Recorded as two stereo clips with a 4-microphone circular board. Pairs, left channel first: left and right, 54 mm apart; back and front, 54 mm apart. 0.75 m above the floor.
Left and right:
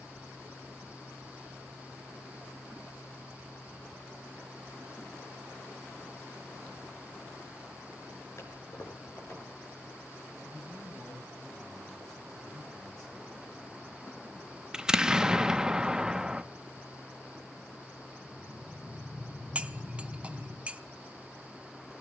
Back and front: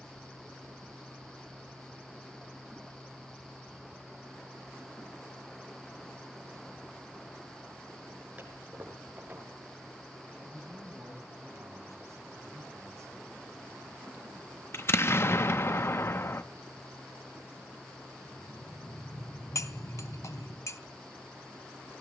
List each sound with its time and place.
8.4 s a toilet flushing: 60° left, 5 m
10.4 s a man speaking: 5° left, 5.5 m
14.7 s an explosion: 165° right, 0.6 m
18.2 s breathing: 170° left, 4 m
19.6 s cutlery clinking: 160° right, 0.6 m